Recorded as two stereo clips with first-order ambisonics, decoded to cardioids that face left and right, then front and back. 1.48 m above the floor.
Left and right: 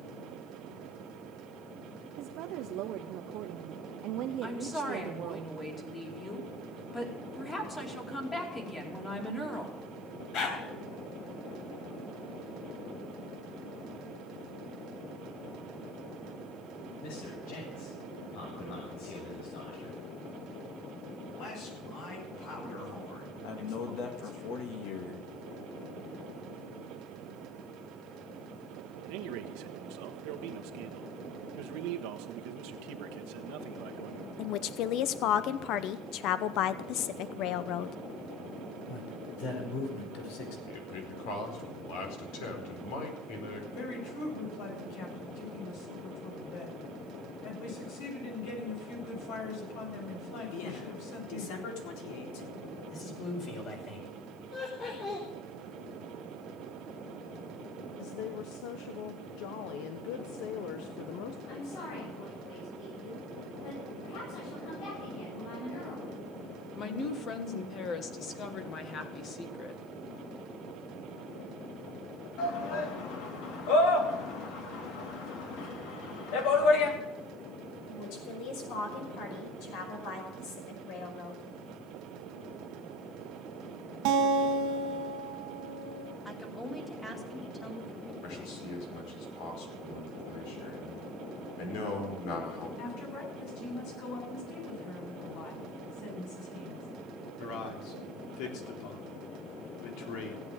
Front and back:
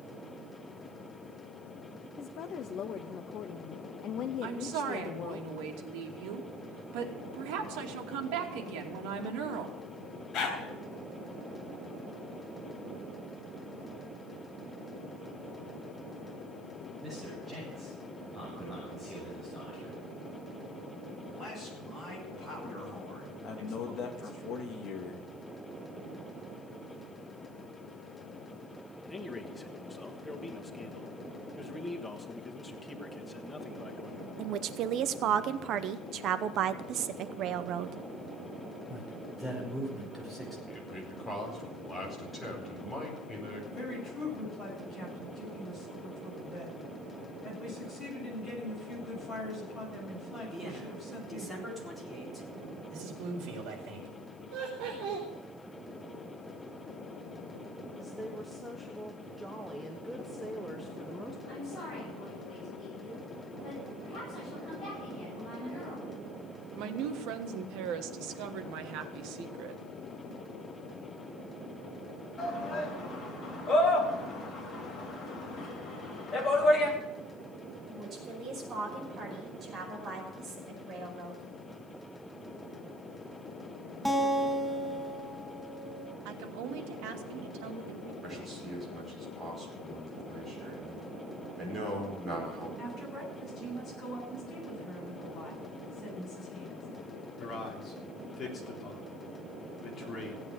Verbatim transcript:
His brothers lowered him accordingly, and when he had I'm sorry I'm going away to leave you, but perhaps I shall come back again when I'm an earl. Mister Jenks, um, could not conceal his astonishment. Bless my powder horn. I've known that for forty years. At any rate, he said to himself, there will be no scandal. He was relieved also because Mister Tebrick had said nothing about going home. In which Phileas Fogg and party traveled by the Pacific Railroad. Is that a movement of sixty? It paid the cost of the last attempt, and might, in a... Very true, replied the captain, taking the silver toward the bed. Had we succeeded in getting a few good fires upon them in flank, yeah. we should have sent December twenty-eighth. This is Bloomfield, I think. As they were sociable, jolly, and good sailors for the most part. I'm sorry I'm going away to leave you, but perhaps I shall come back again when I'm an earl. My new friends in Paris discovered my happy secret. Oh! Hey, boy, what again? In which Phileas Fogg and party traveled by the Pacific Railroad. I come only to ask you to tell me the truth. I shall see as much as possible in the glacier. And no, not at home. After breakfast, you must go up and stay with her a little while, said Missus Haynes. Her eyes, fixed upon, betrayed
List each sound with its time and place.
2.2 s a woman speaking: 55° right, 0.6 m
4.4 s a woman speaking: 165° left, 2.5 m
10.3 s a dog barking: 50° left, 3 m
17.0 s a man speaking: 90° left, 7 m
21.3 s a man speaking: 70° left, 9 m
23.4 s a man speaking: 55° left, 2 m
29.1 s a man speaking: 80° right, 1.4 m
34.4 s a woman speaking: 130° left, 0.7 m
38.9 s a man speaking: 95° left, 5 m
40.7 s a man speaking: 80° left, 4.5 m
43.7 s a woman speaking: 80° left, 7.5 m
50.5 s a man speaking: 90° left, 4 m
52.9 s a man speaking: 145° left, 5 m
54.5 s laughter: 150° left, 4 m
58.0 s a woman speaking: 90° left, 1.0 m
61.5 s a woman speaking: 60° left, 9 m
66.7 s a woman speaking: 150° left, 1.6 m
72.4 s a shout: 70° left, 3.5 m
77.9 s a woman speaking: 115° left, 5 m
84.0 s a guitar: 90° right, 2.5 m
86.2 s a woman speaking: 175° left, 2.5 m
88.2 s a man speaking: 100° left, 6 m
92.8 s a woman speaking: 65° left, 9.5 m
97.4 s a man speaking: 70° left, 3.5 m